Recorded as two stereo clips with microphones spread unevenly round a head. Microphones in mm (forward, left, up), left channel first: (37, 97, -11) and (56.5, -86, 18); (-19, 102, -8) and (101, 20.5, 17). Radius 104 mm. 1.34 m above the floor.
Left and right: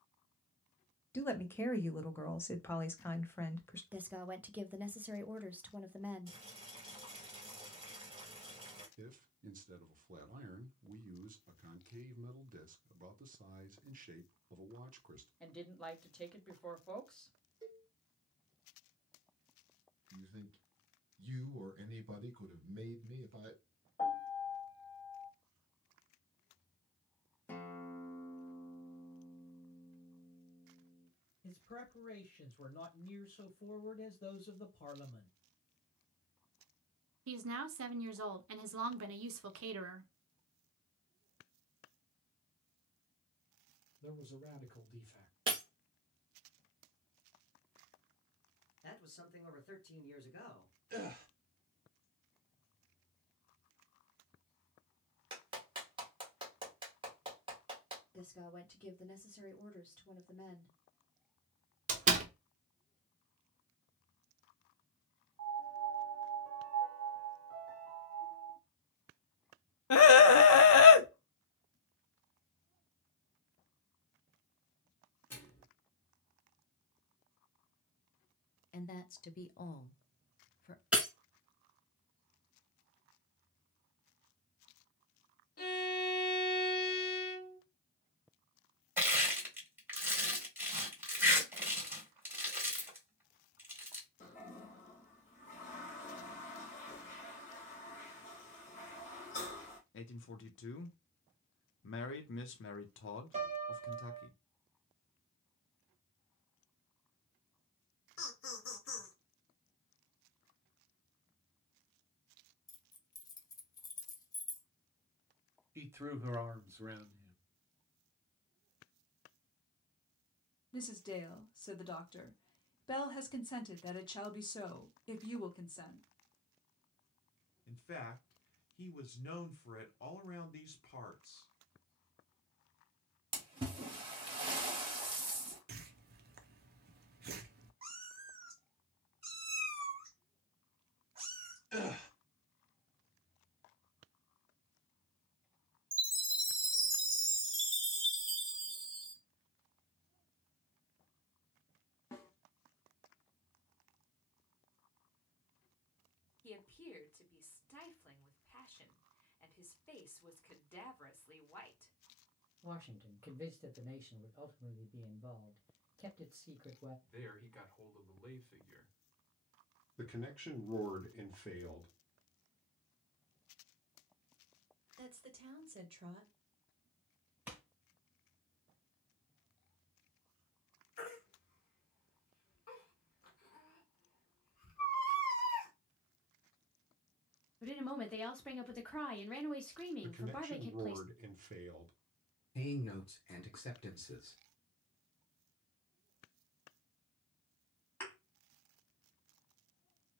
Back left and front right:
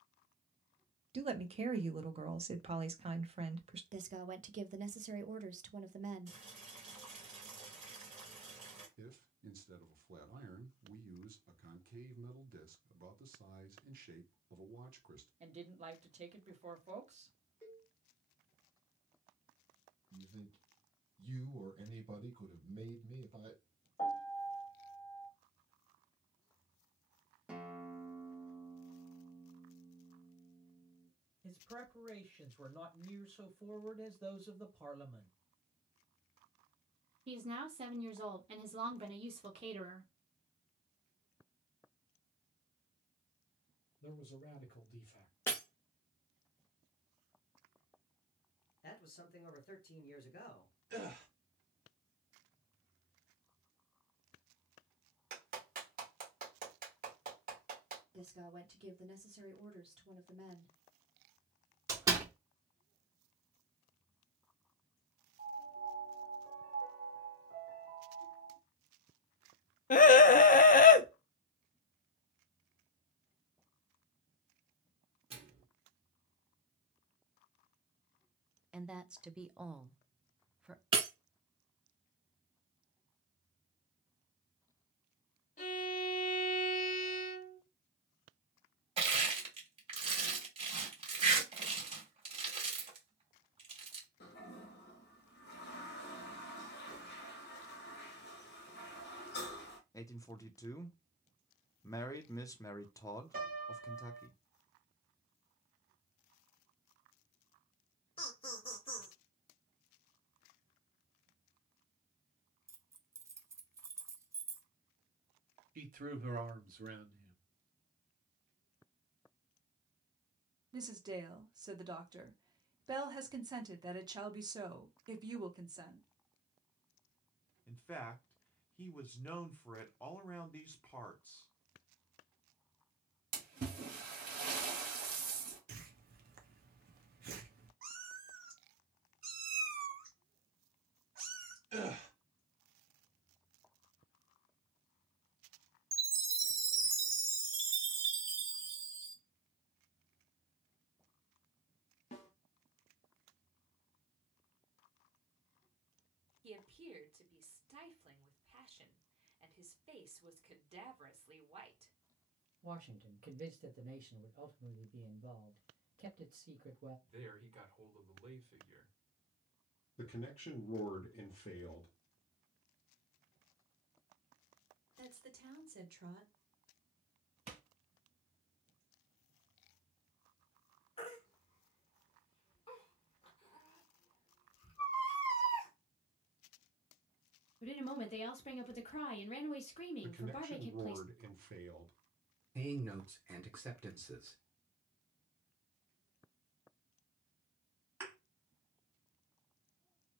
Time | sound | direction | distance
1.1 | a woman speaking | 15° left | 0.7 m
3.9 | a woman speaking | 5° right | 0.5 m
6.3 | boiling | 40° right | 1.8 m
9.0 | a man speaking | 45° right | 0.7 m
15.4 | a woman speaking | 10° left | 1.1 m
17.6 | a cowbell | 130° right | 0.6 m
20.1 | a man speaking | 100° right | 0.8 m
24.0 | a piano | 135° left | 1.1 m
27.5 | a guitar | 10° left | 0.6 m
31.4 | a man speaking | 50° left | 1.0 m
37.3 | a woman speaking | 100° right | 0.5 m
44.0 | a man speaking | 140° left | 0.9 m
45.5 | breaking glass | 130° right | 0.8 m
48.8 | a man speaking | 140° left | 1.0 m
50.9 | a gasp | 40° right | 0.8 m
55.3 | a clap | 25° right | 1.3 m
58.1 | a woman speaking | 20° left | 1.0 m
61.9 | a door slam | 85° right | 0.6 m
65.4 | a piano | 85° right | 0.5 m
69.9 | a scream | 110° left | 0.5 m
75.3 | a microwave | 15° left | 1.2 m
78.7 | a woman speaking | 50° left | 0.6 m
80.9 | breaking glass | 10° right | 1.8 m
85.6 | a violin | 130° left | 0.9 m
89.0 | crushing | 15° right | 1.5 m
94.2 | a toilet flushing | 155° left | 0.9 m
99.9 | a man speaking | 75° left | 0.6 m
103.3 | a piano | 40° right | 1.0 m
108.2 | laughter | 95° left | 0.9 m
112.7 | keys jangling | 20° left | 0.6 m
115.8 | a man speaking | 10° right | 1.0 m
120.7 | a woman speaking | 25° left | 0.8 m
127.7 | a man speaking | 70° left | 0.7 m
133.3 | a splash | 25° right | 1.6 m
135.7 | a whoosh | 50° right | 0.5 m
137.8 | a cat meowing | 30° right | 1.6 m
141.7 | a gasp | 5° left | 1.5 m
145.9 | a chime | 40° right | 1.5 m
152.1 | a snare drum | 165° left | 0.5 m
156.4 | a woman speaking | 15° left | 1.2 m
162.6 | a man speaking | 5° right | 0.8 m
167.1 | a man speaking | 10° left | 1.4 m
170.0 | a man speaking | straight behind | 0.7 m
175.0 | a woman speaking | 25° right | 1.4 m
177.5 | a pop | 10° right | 1.7 m
181.0 | a baby crying | 115° left | 1.1 m
187.6 | a woman speaking | 175° left | 0.7 m
190.0 | a man speaking | 45° right | 0.6 m
192.6 | a man speaking | 45° left | 0.9 m
198.0 | a thud | 10° left | 1.4 m